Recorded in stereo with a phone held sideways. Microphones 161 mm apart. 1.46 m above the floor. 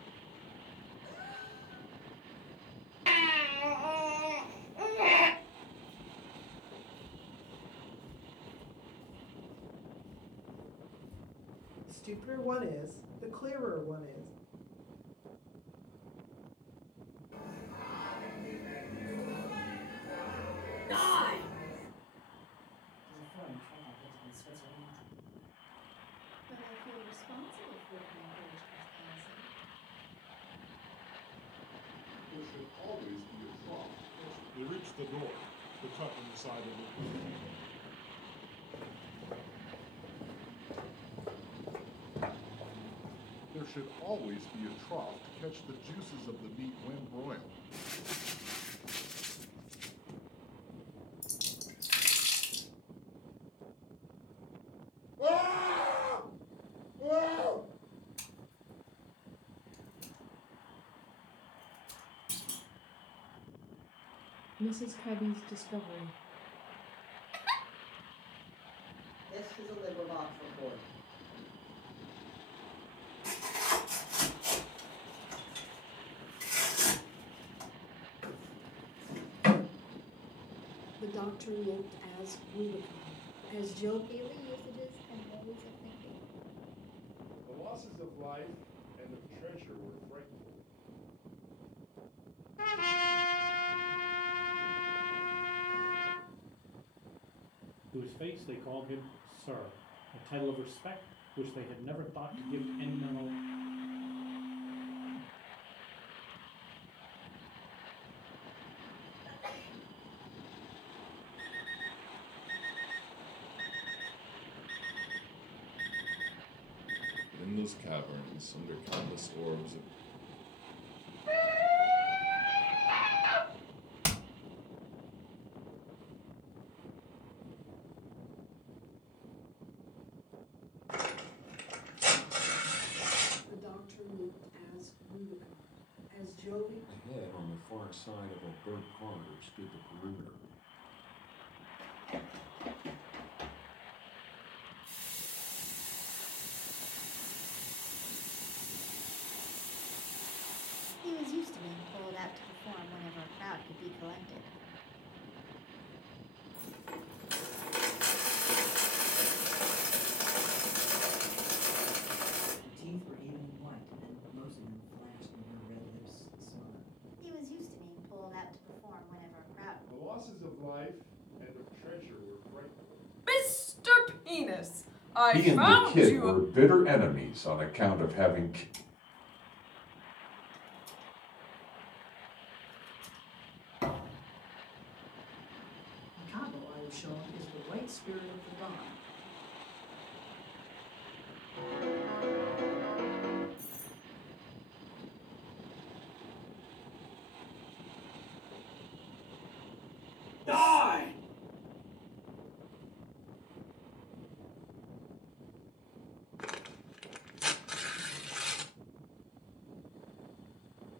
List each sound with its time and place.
1.0 s a gasp: 65° left (ahead or behind), 0.6 m
3.1 s a baby crying: 40° right (ahead or behind), 0.7 m
5.4 s footsteps: 30° left (ahead or behind), 1.6 m; by 12.8 s 30° right (ahead or behind), 3.5 m
11.9 s a woman speaking: 45° right (ahead or behind), 1.4 m
17.3 s singing: 65° left (ahead or behind), 0.9 m
20.9 s a shout: 70° right (ahead or behind), 1.2 m
23.1 s a woman speaking: 10° right (ahead or behind), 2 m
26.5 s a woman speaking: 90° right, 1.2 m
32.3 s a man speaking: 65° right (ahead or behind), 3 m
34.5 s a man speaking: 40° right (ahead or behind), 0.8 m
37.0 s an explosion: 55° right (ahead or behind), 1.1 m
38.7 s footsteps: 20° right (ahead or behind), 2.5 m; by 43.4 s 30° right (ahead or behind), 2.5 m
43.5 s a man speaking: 5° left (ahead or behind), 0.6 m
47.7 s crumpling: 5° left (ahead or behind), 0.5 m
51.2 s a splash: 40° left (ahead or behind), 1.2 m
55.2 s a scream: 80° right, 2 m
58.2 s scissors: 80° right, 2 m
62.3 s a clunk: 40° right (ahead or behind), 1.8 m
64.6 s a woman speaking: 5° right (ahead or behind), 0.6 m
67.3 s a giggle: 10° right (ahead or behind), 0.8 m
69.3 s a man speaking: 25° right (ahead or behind), 2.5 m
73.2 s tearing paper: 30° right (ahead or behind), 3 m
78.2 s a drawer: 55° right (ahead or behind), 2.0 m
81.0 s a woman speaking: 20° left (ahead or behind), 0.9 m
84.1 s a woman speaking: 55° left (ahead or behind), 0.7 m
87.5 s a man speaking: 50° right (ahead or behind), 1.7 m
92.6 s a trumpet: 55° left (ahead or behind), 0.6 m
97.9 s a man speaking: 50° right (ahead or behind), 0.6 m
102.3 s a phone buzzing: 25° right (ahead or behind), 0.7 m
109.2 s a sneeze: 70° right (ahead or behind), 1.6 m
111.4 s an alarm clock: 30° right (ahead or behind), 3.5 m
117.3 s a man speaking: 55° right (ahead or behind), 0.6 m
118.9 s a microwave: 30° right (ahead or behind), 1.0 m
121.3 s a scream: 40° right (ahead or behind), 2.5 m
124.0 s hammering: 10° right (ahead or behind), 1.4 m
130.9 s tearing paper: 55° right (ahead or behind), 2 m
133.5 s a woman speaking: 40° right (ahead or behind), 3 m
136.9 s a man speaking: 30° left (ahead or behind), 0.8 m
141.8 s running footsteps: 40° right (ahead or behind), 1.9 m; by 143.7 s 55° right (ahead or behind), 3.5 m
144.8 s a running tap: 10° left (ahead or behind), 1.0 m
151.0 s a woman speaking: centre (ahead or behind), 0.8 m
156.5 s a dropped coin: 10° right (ahead or behind), 1.9 m
162.7 s a man speaking: 60° right (ahead or behind), 1.7 m
167.2 s a woman speaking: 15° right (ahead or behind), 2 m
169.9 s a man speaking: 45° right (ahead or behind), 1.2 m
173.3 s a shout: centre (ahead or behind), 0.7 m
175.3 s a man speaking: 30° right (ahead or behind), 3 m
178.7 s scissors: 40° right (ahead or behind), 2.0 m
183.8 s a thud: 40° right (ahead or behind), 2.5 m
186.2 s a man speaking: 10° right (ahead or behind), 2.5 m
191.6 s a piano: 70° right (ahead or behind), 0.9 m
193.6 s a doorbell: 70° right (ahead or behind), 1.6 m
200.5 s a shout: 40° right (ahead or behind), 2.5 m
206.4 s tearing paper: 5° right (ahead or behind), 0.5 m